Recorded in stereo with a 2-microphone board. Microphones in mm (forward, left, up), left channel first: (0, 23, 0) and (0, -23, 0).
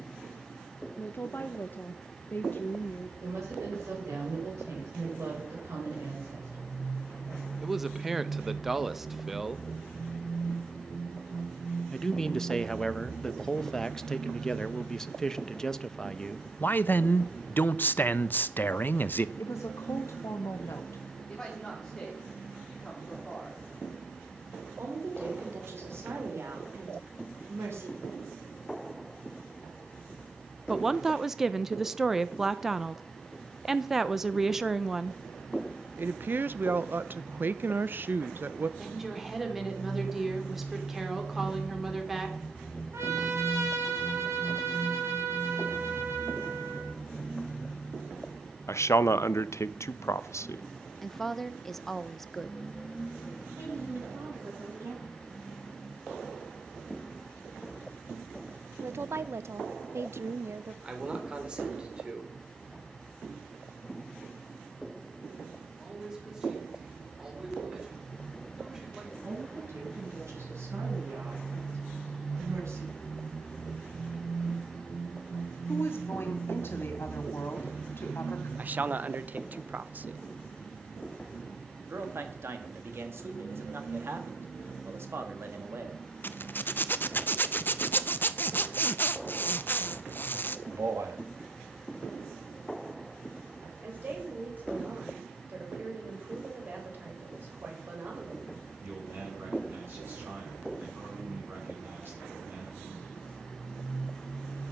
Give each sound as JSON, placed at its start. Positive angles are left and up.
{"t": 1.0, "sound": "a woman speaking", "side_deg": 45, "distance_m": 0.8}
{"t": 3.2, "sound": "a woman speaking", "side_deg": -80, "distance_m": 5.0}
{"t": 7.6, "sound": "a man speaking", "side_deg": -5, "distance_m": 0.9}
{"t": 11.9, "sound": "a man speaking", "side_deg": 10, "distance_m": 0.7}
{"t": 16.6, "sound": "a man speaking", "side_deg": 40, "distance_m": 0.6}
{"t": 19.4, "sound": "a woman speaking", "side_deg": 75, "distance_m": 1.1}
{"t": 21.3, "sound": "a man speaking", "side_deg": 10, "distance_m": 3.5}
{"t": 24.8, "sound": "a woman speaking", "side_deg": -60, "distance_m": 3.0}
{"t": 30.7, "sound": "a woman speaking", "side_deg": -10, "distance_m": 0.5}
{"t": 36.0, "sound": "a woman speaking", "side_deg": -45, "distance_m": 0.7}
{"t": 38.8, "sound": "a woman speaking", "side_deg": -5, "distance_m": 2.5}
{"t": 42.9, "sound": "a trumpet", "side_deg": -75, "distance_m": 3.5}
{"t": 48.7, "sound": "a man speaking", "side_deg": 80, "distance_m": 0.5}
{"t": 51.0, "sound": "a woman speaking", "side_deg": 5, "distance_m": 0.6}
{"t": 53.5, "sound": "a woman speaking", "side_deg": -75, "distance_m": 8.0}
{"t": 58.8, "sound": "a woman speaking", "side_deg": -65, "distance_m": 0.6}
{"t": 60.8, "sound": "a man speaking", "side_deg": -20, "distance_m": 3.0}
{"t": 65.8, "sound": "a man speaking", "side_deg": -15, "distance_m": 5.0}
{"t": 69.2, "sound": "a woman speaking", "side_deg": -75, "distance_m": 8.5}
{"t": 75.7, "sound": "a woman speaking", "side_deg": 50, "distance_m": 2.0}
{"t": 78.6, "sound": "a man speaking", "side_deg": -40, "distance_m": 0.6}
{"t": 81.9, "sound": "a man speaking", "side_deg": -60, "distance_m": 2.0}
{"t": 86.2, "sound": "a zipper", "side_deg": 45, "distance_m": 0.6}
{"t": 90.7, "sound": "a man speaking", "side_deg": -75, "distance_m": 1.5}
{"t": 93.8, "sound": "a woman speaking", "side_deg": -40, "distance_m": 5.0}
{"t": 98.8, "sound": "a man speaking", "side_deg": -55, "distance_m": 5.5}